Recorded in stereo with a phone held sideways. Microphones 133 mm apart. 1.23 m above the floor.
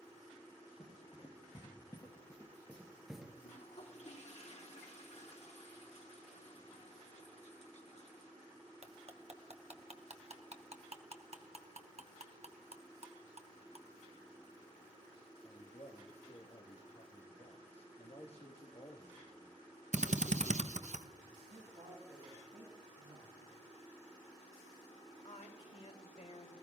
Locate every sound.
0.8 s running footsteps: 55° left (ahead or behind), 2.5 m; by 3.3 s 10° right (ahead or behind), 1.4 m
3.4 s a toilet flushing: 60° left (ahead or behind), 1.3 m
8.8 s cutlery clinking: 55° right (ahead or behind), 1.0 m
15.4 s a man speaking: 55° left (ahead or behind), 1.4 m
19.9 s a drill: 70° right (ahead or behind), 0.6 m
21.5 s a man speaking: 70° right (ahead or behind), 6.5 m
25.2 s a woman speaking: 80° left, 3 m